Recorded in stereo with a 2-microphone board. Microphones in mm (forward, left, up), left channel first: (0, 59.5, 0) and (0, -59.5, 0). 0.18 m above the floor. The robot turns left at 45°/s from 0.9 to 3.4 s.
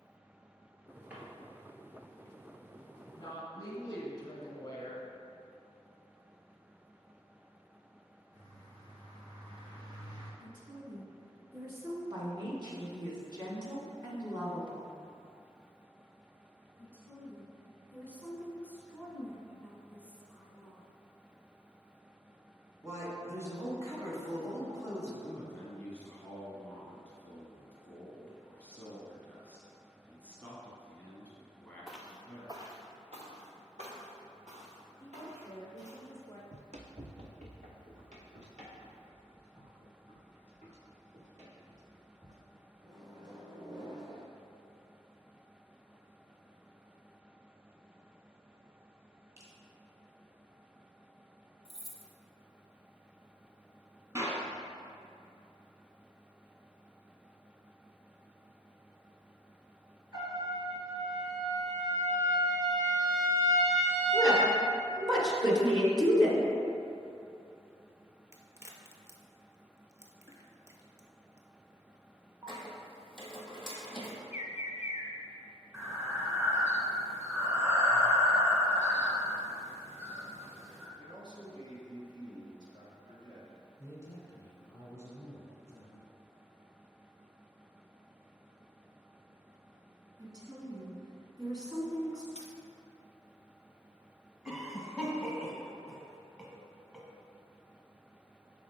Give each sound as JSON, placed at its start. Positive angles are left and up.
{"t": 1.1, "sound": "a drawer", "side_deg": -15, "distance_m": 1.6}
{"t": 3.2, "sound": "a woman speaking", "side_deg": 25, "distance_m": 1.5}
{"t": 8.3, "sound": "a bird", "side_deg": -40, "distance_m": 1.8}
{"t": 10.4, "sound": "a woman speaking", "side_deg": -30, "distance_m": 1.8}
{"t": 12.1, "sound": "a woman speaking", "side_deg": -40, "distance_m": 1.4}
{"t": 16.8, "sound": "a woman speaking", "side_deg": -15, "distance_m": 1.2}
{"t": 22.8, "sound": "a man speaking", "side_deg": -30, "distance_m": 1.6}
{"t": 25.2, "sound": "a man speaking", "side_deg": 15, "distance_m": 1.3}
{"t": 31.9, "sound": "footsteps", "side_deg": 5, "distance_m": 1.0}
{"t": 35.0, "sound": "a woman speaking", "side_deg": 25, "distance_m": 1.1}
{"t": 36.5, "sound": "running footsteps", "side_deg": -80, "distance_m": 0.6}
{"t": 42.8, "sound": "a microwave", "side_deg": -40, "distance_m": 1.3}
{"t": 49.4, "sound": "dripping", "side_deg": -25, "distance_m": 1.9}
{"t": 51.6, "sound": "keys jangling", "side_deg": 50, "distance_m": 1.2}
{"t": 54.1, "sound": "a clap", "side_deg": -25, "distance_m": 1.1}
{"t": 60.1, "sound": "a trumpet", "side_deg": -40, "distance_m": 1.8}
{"t": 64.1, "sound": "a woman speaking", "side_deg": -40, "distance_m": 1.4}
{"t": 68.3, "sound": "a crack", "side_deg": -25, "distance_m": 0.6}
{"t": 72.5, "sound": "a squeak", "side_deg": 0, "distance_m": 1.5}
{"t": 74.3, "sound": "a bird", "side_deg": 80, "distance_m": 0.8}
{"t": 75.7, "sound": "breathing", "side_deg": -20, "distance_m": 1.7}
{"t": 81.0, "sound": "a man speaking", "side_deg": -45, "distance_m": 1.5}
{"t": 83.8, "sound": "a man speaking", "side_deg": 25, "distance_m": 1.6}
{"t": 90.2, "sound": "a woman speaking", "side_deg": -35, "distance_m": 1.4}
{"t": 92.3, "sound": "a dropped coin", "side_deg": 85, "distance_m": 1.0}
{"t": 94.5, "sound": "a cough", "side_deg": -5, "distance_m": 1.2}